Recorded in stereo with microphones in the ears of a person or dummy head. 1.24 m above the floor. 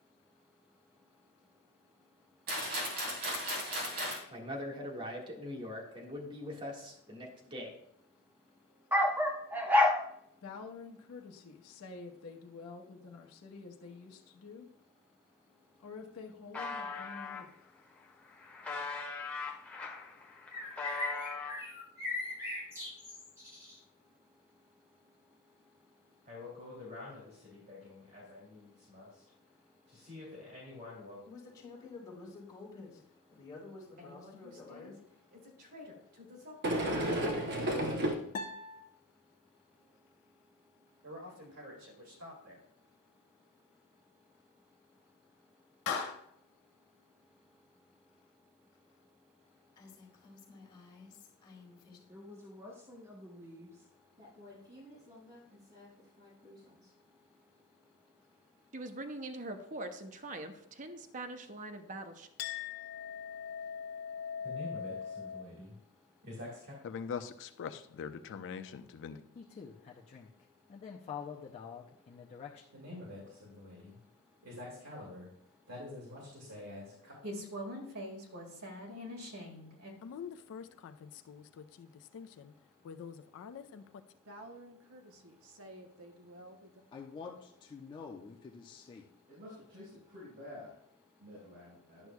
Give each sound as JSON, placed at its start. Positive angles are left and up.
{"t": 2.5, "sound": "a rattle", "side_deg": -55, "distance_m": 2.5}
{"t": 4.3, "sound": "a man speaking", "side_deg": -30, "distance_m": 1.8}
{"t": 8.9, "sound": "a dog barking", "side_deg": -10, "distance_m": 0.7}
{"t": 10.4, "sound": "a woman speaking", "side_deg": 70, "distance_m": 1.1}
{"t": 16.5, "sound": "a buzzer", "side_deg": 5, "distance_m": 1.1}
{"t": 20.5, "sound": "a bird", "side_deg": -15, "distance_m": 3.0}
{"t": 26.2, "sound": "a man speaking", "side_deg": -40, "distance_m": 3.0}
{"t": 31.2, "sound": "a man speaking", "side_deg": 20, "distance_m": 3.5}
{"t": 34.0, "sound": "a woman speaking", "side_deg": -50, "distance_m": 3.0}
{"t": 36.6, "sound": "a sliding door", "side_deg": -55, "distance_m": 1.1}
{"t": 38.4, "sound": "a guitar", "side_deg": 40, "distance_m": 0.8}
{"t": 41.0, "sound": "a man speaking", "side_deg": -85, "distance_m": 4.0}
{"t": 45.9, "sound": "a clap", "side_deg": 55, "distance_m": 1.8}
{"t": 49.8, "sound": "a woman speaking", "side_deg": 25, "distance_m": 3.0}
{"t": 52.1, "sound": "a woman speaking", "side_deg": -15, "distance_m": 1.0}
{"t": 54.2, "sound": "a woman speaking", "side_deg": -35, "distance_m": 5.0}
{"t": 58.7, "sound": "a woman speaking", "side_deg": -40, "distance_m": 0.6}
{"t": 62.4, "sound": "a clink", "side_deg": 55, "distance_m": 0.7}
{"t": 64.4, "sound": "a man speaking", "side_deg": -55, "distance_m": 1.8}
{"t": 66.8, "sound": "a man speaking", "side_deg": 55, "distance_m": 0.7}
{"t": 69.3, "sound": "a man speaking", "side_deg": 30, "distance_m": 0.6}
{"t": 72.7, "sound": "a man speaking", "side_deg": -80, "distance_m": 2.5}
{"t": 77.2, "sound": "a woman speaking", "side_deg": -70, "distance_m": 2.0}
{"t": 80.0, "sound": "a woman speaking", "side_deg": 65, "distance_m": 0.6}
{"t": 84.2, "sound": "a woman speaking", "side_deg": -70, "distance_m": 1.1}
{"t": 86.9, "sound": "a man speaking", "side_deg": 20, "distance_m": 0.7}
{"t": 89.3, "sound": "a man speaking", "side_deg": -55, "distance_m": 4.5}